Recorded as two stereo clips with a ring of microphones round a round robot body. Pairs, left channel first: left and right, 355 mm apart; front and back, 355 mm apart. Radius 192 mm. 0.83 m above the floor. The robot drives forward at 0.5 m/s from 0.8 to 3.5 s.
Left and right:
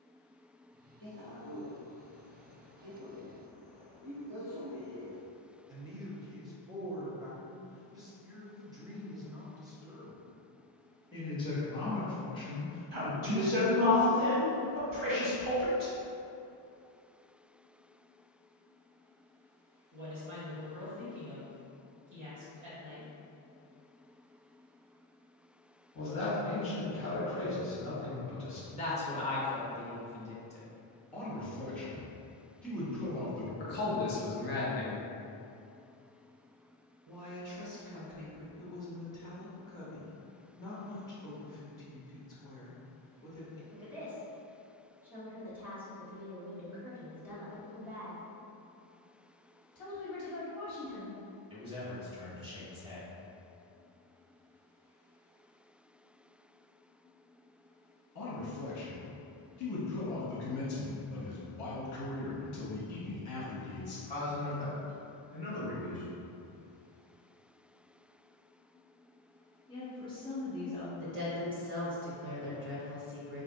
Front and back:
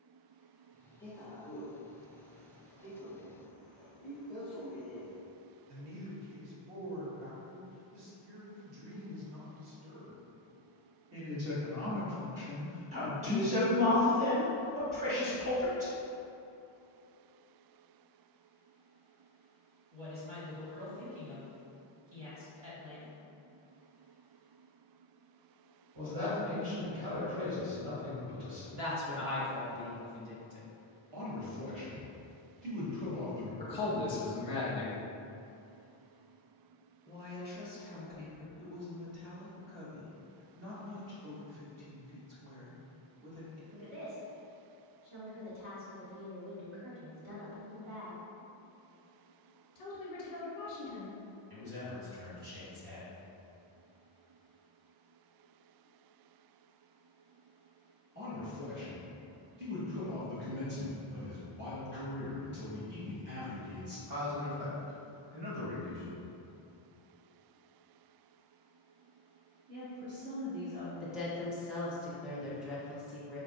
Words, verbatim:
He打过黑狗的人，比歌颂的电影。And neither peeps forward or backward. The spirit of the dream is not disturbed. In its economic function. How do so, Martha, then? A precious portrait? What is my little girl thinking of? He asked at length. Without ancient color plates, it's nothing but a... That's what I call being vindictive. On reflection, he would put off the... Her coldness was maddening. Why, a Trescott paper. It was a metallic cubby, not much over fifteen feet square, with a neat... Look at this. Showing her the tassels of neatly looped curtains done up with a bag. Totally rented out of Washington. It was Everett's turn to shake his head. On reflection, he would put off the commencement of his wild career until the evening after he had... Cause and effect. Another revision. Yet for some of these, the dead themselves declare their dreadful secret.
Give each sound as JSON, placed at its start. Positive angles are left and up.
{"t": 1.0, "sound": "a man speaking", "azimuth_deg": -80, "distance_m": 1.3}
{"t": 5.7, "sound": "a man speaking", "azimuth_deg": -170, "distance_m": 1.0}
{"t": 11.1, "sound": "a man speaking", "azimuth_deg": 160, "distance_m": 1.1}
{"t": 12.9, "sound": "a woman speaking", "azimuth_deg": -110, "distance_m": 1.6}
{"t": 19.9, "sound": "a woman speaking", "azimuth_deg": -130, "distance_m": 1.6}
{"t": 25.9, "sound": "a man speaking", "azimuth_deg": 145, "distance_m": 1.4}
{"t": 28.7, "sound": "a man speaking", "azimuth_deg": 160, "distance_m": 1.0}
{"t": 31.1, "sound": "a man speaking", "azimuth_deg": 175, "distance_m": 1.1}
{"t": 33.6, "sound": "a man speaking", "azimuth_deg": 60, "distance_m": 0.7}
{"t": 37.1, "sound": "a woman speaking", "azimuth_deg": -120, "distance_m": 1.1}
{"t": 38.6, "sound": "a woman speaking", "azimuth_deg": 165, "distance_m": 1.1}
{"t": 43.7, "sound": "a woman speaking", "azimuth_deg": -175, "distance_m": 1.6}
{"t": 49.8, "sound": "a woman speaking", "azimuth_deg": 20, "distance_m": 0.7}
{"t": 51.5, "sound": "a man speaking", "azimuth_deg": -165, "distance_m": 1.9}
{"t": 58.1, "sound": "a man speaking", "azimuth_deg": 120, "distance_m": 1.1}
{"t": 64.1, "sound": "a man speaking", "azimuth_deg": 160, "distance_m": 1.8}
{"t": 69.7, "sound": "a woman speaking", "azimuth_deg": 155, "distance_m": 0.7}
{"t": 71.0, "sound": "a woman speaking", "azimuth_deg": -95, "distance_m": 0.9}